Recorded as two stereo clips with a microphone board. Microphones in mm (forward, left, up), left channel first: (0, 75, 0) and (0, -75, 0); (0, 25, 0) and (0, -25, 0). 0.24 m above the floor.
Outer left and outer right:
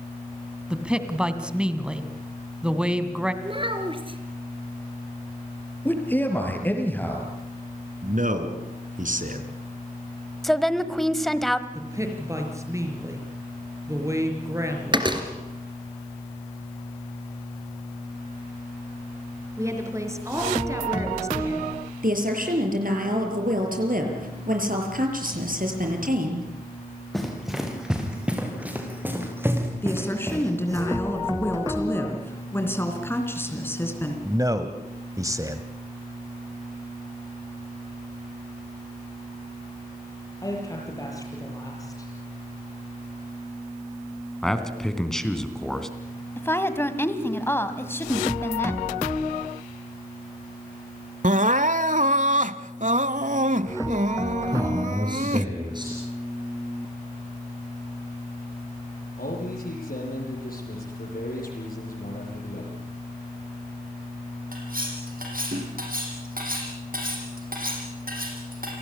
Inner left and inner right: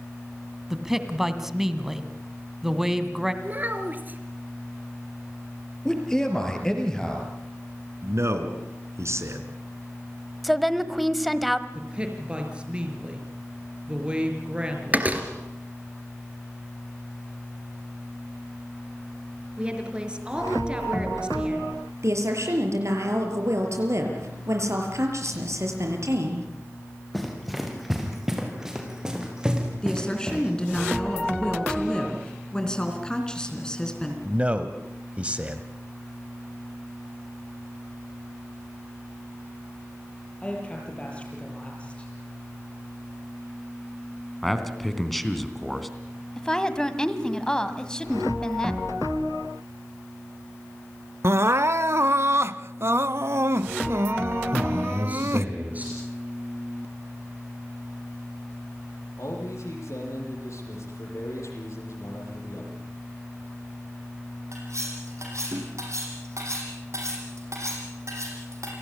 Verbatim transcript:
The pick bites meanly. The wave gra- Mouse! What am I, anyhow? No, he said. So then the queen sent out. The pick bites meanly. The wave grandly. We had the place all looked out where it was near. The assertion and denial of the will to live when self-consciousness has been attained. The assertion and denial of the will to live when self-consciousness has been... No, he said. I have kept the best for the last. I have to pick and choose, of course. If I had thrown anything at all, it shouldn't have been that. Always examine the distance for various reasons one after the other.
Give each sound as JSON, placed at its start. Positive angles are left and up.
{"t": 0.7, "sound": "a man speaking", "side_deg": -5, "distance_m": 1.9}
{"t": 3.4, "sound": "a child speaking", "side_deg": -35, "distance_m": 3.0}
{"t": 5.8, "sound": "a man speaking", "side_deg": 10, "distance_m": 5.0}
{"t": 8.0, "sound": "a man speaking", "side_deg": -60, "distance_m": 3.0}
{"t": 10.4, "sound": "a woman speaking", "side_deg": 0, "distance_m": 1.1}
{"t": 11.8, "sound": "a man speaking", "side_deg": -20, "distance_m": 4.5}
{"t": 14.9, "sound": "a door slam", "side_deg": -30, "distance_m": 2.5}
{"t": 19.6, "sound": "a woman speaking", "side_deg": -20, "distance_m": 4.5}
{"t": 22.0, "sound": "a woman speaking", "side_deg": -65, "distance_m": 5.5}
{"t": 27.1, "sound": "running footsteps", "side_deg": 0, "distance_m": 5.5}
{"t": 29.8, "sound": "a woman speaking", "side_deg": 15, "distance_m": 3.0}
{"t": 34.2, "sound": "a man speaking", "side_deg": -25, "distance_m": 1.2}
{"t": 40.4, "sound": "a woman speaking", "side_deg": 20, "distance_m": 7.5}
{"t": 44.4, "sound": "a man speaking", "side_deg": 5, "distance_m": 2.5}
{"t": 46.4, "sound": "a woman speaking", "side_deg": 15, "distance_m": 1.8}
{"t": 51.2, "sound": "crying", "side_deg": -60, "distance_m": 0.7}
{"t": 54.5, "sound": "a man speaking", "side_deg": -30, "distance_m": 3.5}
{"t": 59.2, "sound": "a man speaking", "side_deg": 75, "distance_m": 8.5}
{"t": 64.5, "sound": "cutlery clinking", "side_deg": -70, "distance_m": 5.5}